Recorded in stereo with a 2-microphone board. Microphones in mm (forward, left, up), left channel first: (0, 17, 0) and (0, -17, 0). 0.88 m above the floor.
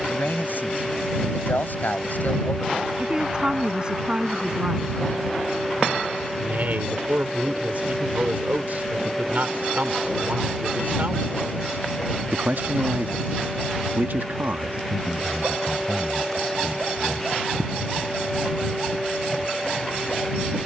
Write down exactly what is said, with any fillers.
Rain ceased. The dull sky was still overcast. He gave Tommy the surprise of his life. Nay, the poor brute has eaten all his oats that he could not stump once with his mouth. The question arises, which is caused even by the complaint of distinct wish?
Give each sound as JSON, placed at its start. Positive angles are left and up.
{"t": 0.1, "sound": "a man speaking", "side_deg": 65}
{"t": 3.0, "sound": "a woman speaking", "side_deg": -25}
{"t": 6.4, "sound": "a man speaking", "side_deg": -55}
{"t": 12.3, "sound": "a man speaking", "side_deg": -65}
{"t": 14.9, "sound": "a man speaking", "side_deg": 15}